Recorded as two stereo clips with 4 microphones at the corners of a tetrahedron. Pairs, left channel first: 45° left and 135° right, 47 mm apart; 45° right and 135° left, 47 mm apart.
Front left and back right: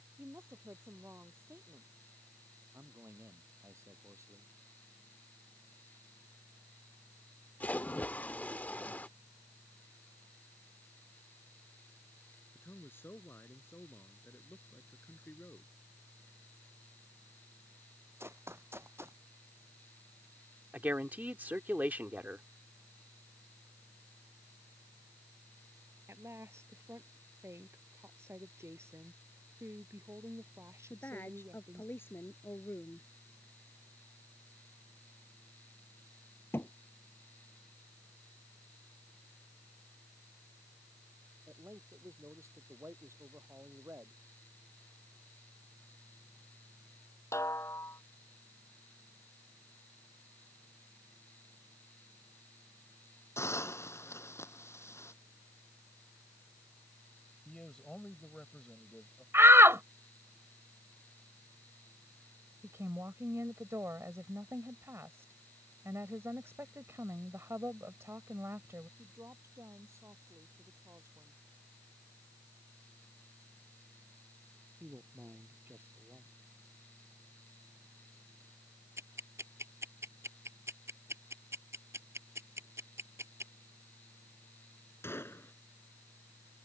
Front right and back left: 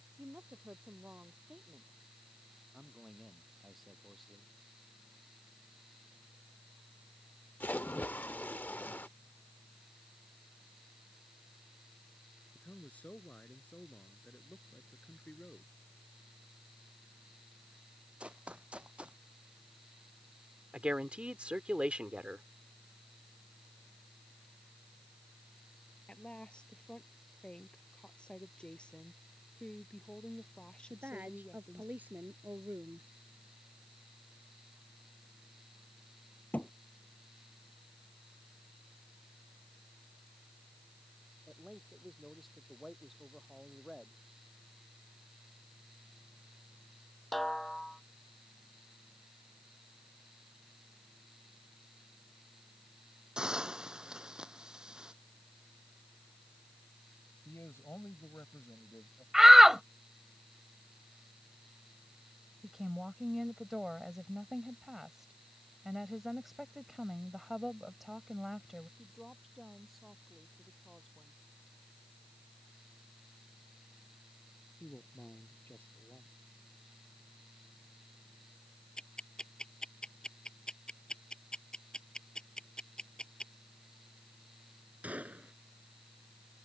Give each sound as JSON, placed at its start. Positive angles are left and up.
{"t": 0.2, "sound": "a woman speaking", "azimuth_deg": -165}
{"t": 2.7, "sound": "a man speaking", "azimuth_deg": -135}
{"t": 7.6, "sound": "a splash", "azimuth_deg": 0}
{"t": 12.6, "sound": "a man speaking", "azimuth_deg": 15}
{"t": 18.2, "sound": "running footsteps", "azimuth_deg": -160}
{"t": 20.7, "sound": "a woman speaking", "azimuth_deg": -170}
{"t": 26.1, "sound": "a woman speaking", "azimuth_deg": -115}
{"t": 30.9, "sound": "a woman speaking", "azimuth_deg": 85}
{"t": 36.5, "sound": "a thud", "azimuth_deg": 15}
{"t": 41.5, "sound": "a man speaking", "azimuth_deg": -135}
{"t": 47.3, "sound": "a snare drum", "azimuth_deg": 45}
{"t": 53.4, "sound": "a hiss", "azimuth_deg": 60}
{"t": 57.5, "sound": "a man speaking", "azimuth_deg": -25}
{"t": 59.3, "sound": "a shout", "azimuth_deg": -145}
{"t": 62.6, "sound": "a woman speaking", "azimuth_deg": -140}
{"t": 69.0, "sound": "a woman speaking", "azimuth_deg": -135}
{"t": 74.8, "sound": "a man speaking", "azimuth_deg": -95}
{"t": 79.0, "sound": "ticking", "azimuth_deg": -115}
{"t": 85.0, "sound": "a gunshot", "azimuth_deg": 75}